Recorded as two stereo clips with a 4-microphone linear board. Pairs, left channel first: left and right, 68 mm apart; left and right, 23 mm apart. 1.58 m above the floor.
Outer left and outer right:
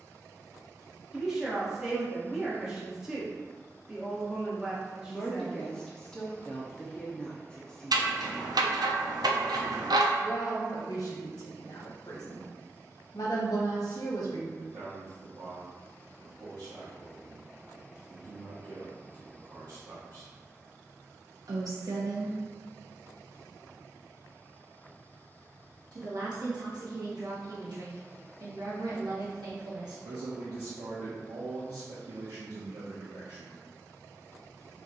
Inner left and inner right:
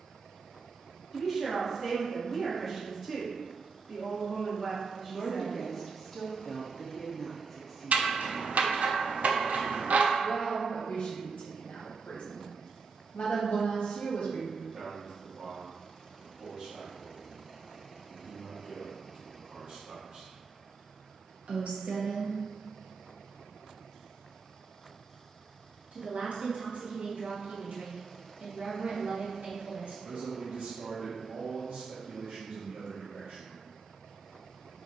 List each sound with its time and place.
1.1 s a woman speaking: 5° right (ahead or behind), 1.2 m
5.1 s a woman speaking: 10° left (ahead or behind), 0.5 m
7.9 s scissors: 80° right, 0.6 m
10.2 s a woman speaking: 65° left (ahead or behind), 0.8 m
14.6 s a man speaking: 60° right (ahead or behind), 1.6 m
21.5 s a woman speaking: 65° right (ahead or behind), 0.6 m
25.9 s a woman speaking: 80° right, 1.0 m
30.1 s a man speaking: 75° right (ahead or behind), 0.8 m